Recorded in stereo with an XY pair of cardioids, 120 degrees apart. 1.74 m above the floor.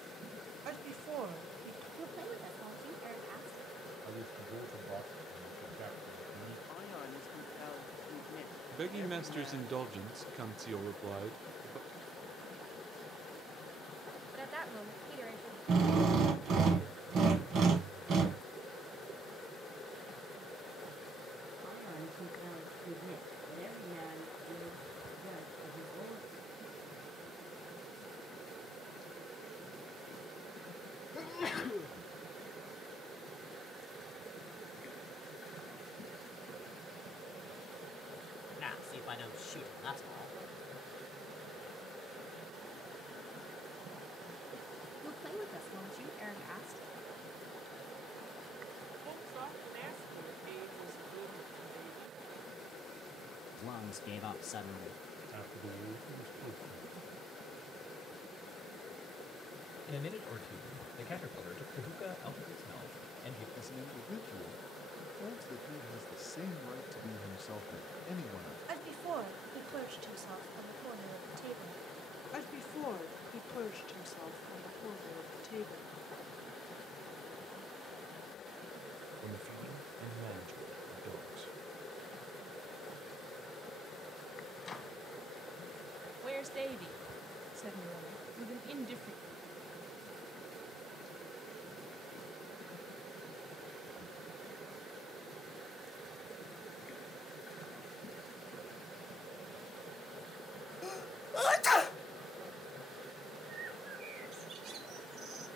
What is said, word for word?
As before. Your play with us, won't you, Eric asked. Alice brought a box and she kept it. Ion is compelled to admit. Begging Master's indulgence, Kanzio replied. But at that moment, Peter entered. Ion is compelled to admit that every man is judge of his own. Now, see if I don't shoot him, that's all. You'll play with us, won't you? Eric asked. Lungs gave up suddenly. After the war, in a minute or two, the caterpillar took the hookah out of its mouth and hit the ritual. Holds that he has the same right to be himself as anyone else. As before, he perched himself on the corner of the table. As before, he perched himself on the corner of the table. On the feeding and management of dogs. Where's Davy? Said Marilla, with an indifferent.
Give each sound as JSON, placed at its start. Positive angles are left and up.
{"t": 0.7, "sound": "a woman speaking", "azimuth_deg": -60, "distance_m": 0.9}
{"t": 2.0, "sound": "a woman speaking", "azimuth_deg": -50, "distance_m": 0.6}
{"t": 4.0, "sound": "a man speaking", "azimuth_deg": -70, "distance_m": 1.1}
{"t": 6.7, "sound": "a man speaking", "azimuth_deg": 65, "distance_m": 0.6}
{"t": 8.7, "sound": "a man speaking", "azimuth_deg": -35, "distance_m": 0.6}
{"t": 14.3, "sound": "a woman speaking", "azimuth_deg": -15, "distance_m": 0.7}
{"t": 15.7, "sound": "a drill", "azimuth_deg": -65, "distance_m": 1.2}
{"t": 21.6, "sound": "a man speaking", "azimuth_deg": -65, "distance_m": 1.3}
{"t": 31.1, "sound": "a sneeze", "azimuth_deg": 35, "distance_m": 1.2}
{"t": 38.6, "sound": "a man speaking", "azimuth_deg": 50, "distance_m": 1.0}
{"t": 45.0, "sound": "a woman speaking", "azimuth_deg": 0, "distance_m": 0.6}
{"t": 49.0, "sound": "a woman speaking", "azimuth_deg": -70, "distance_m": 0.9}
{"t": 53.6, "sound": "a man speaking", "azimuth_deg": 65, "distance_m": 0.7}
{"t": 55.3, "sound": "a man speaking", "azimuth_deg": -70, "distance_m": 1.2}
{"t": 59.9, "sound": "a man speaking", "azimuth_deg": 30, "distance_m": 1.0}
{"t": 63.6, "sound": "a man speaking", "azimuth_deg": 25, "distance_m": 0.5}
{"t": 68.7, "sound": "a woman speaking", "azimuth_deg": -65, "distance_m": 1.0}
{"t": 72.3, "sound": "a woman speaking", "azimuth_deg": 45, "distance_m": 0.8}
{"t": 79.2, "sound": "a man speaking", "azimuth_deg": -65, "distance_m": 0.9}
{"t": 84.6, "sound": "a microwave", "azimuth_deg": 35, "distance_m": 1.2}
{"t": 86.2, "sound": "a woman speaking", "azimuth_deg": -20, "distance_m": 0.8}
{"t": 100.8, "sound": "a sneeze", "azimuth_deg": 15, "distance_m": 0.8}
{"t": 103.5, "sound": "a bird", "azimuth_deg": -65, "distance_m": 0.9}